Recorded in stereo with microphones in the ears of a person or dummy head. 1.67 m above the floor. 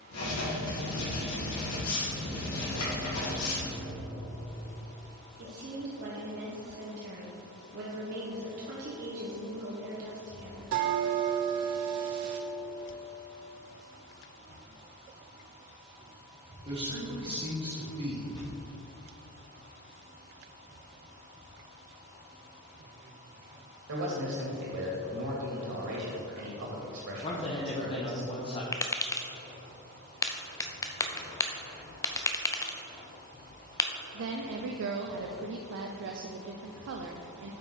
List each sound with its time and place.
0.1 s writing: 80° left, 3 m
5.4 s a woman speaking: 55° right (ahead or behind), 1.3 m
10.7 s a bell: 50° right (ahead or behind), 0.6 m
16.6 s a man speaking: 25° right (ahead or behind), 3 m
18.3 s tearing paper: 20° left (ahead or behind), 1.5 m
23.9 s a man speaking: 70° right (ahead or behind), 2.0 m
27.2 s a man speaking: 25° left (ahead or behind), 1.1 m
28.7 s tapping: 15° left (ahead or behind), 0.7 m
34.1 s a woman speaking: 65° right (ahead or behind), 0.6 m